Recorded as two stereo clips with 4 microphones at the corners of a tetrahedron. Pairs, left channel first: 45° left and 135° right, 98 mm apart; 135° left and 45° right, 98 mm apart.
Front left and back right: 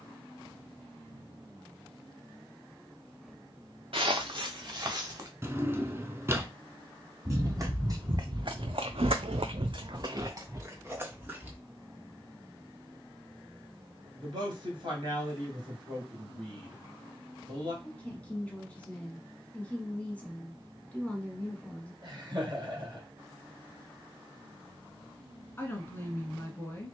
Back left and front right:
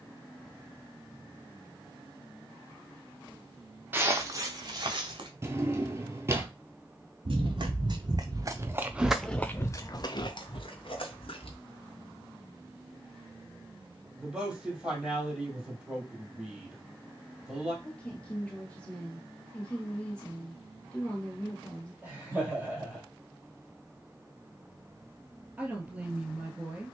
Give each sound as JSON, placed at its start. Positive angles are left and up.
{"t": 3.9, "sound": "footsteps", "azimuth_deg": -115, "distance_m": 0.8}
{"t": 5.4, "sound": "a drawer", "azimuth_deg": -85, "distance_m": 0.5}
{"t": 7.2, "sound": "running footsteps", "azimuth_deg": -75, "distance_m": 1.2}
{"t": 14.2, "sound": "a man speaking", "azimuth_deg": -125, "distance_m": 2.0}
{"t": 17.8, "sound": "a woman speaking", "azimuth_deg": 85, "distance_m": 1.1}
{"t": 22.0, "sound": "laughter", "azimuth_deg": -105, "distance_m": 1.8}
{"t": 25.6, "sound": "a woman speaking", "azimuth_deg": 10, "distance_m": 1.2}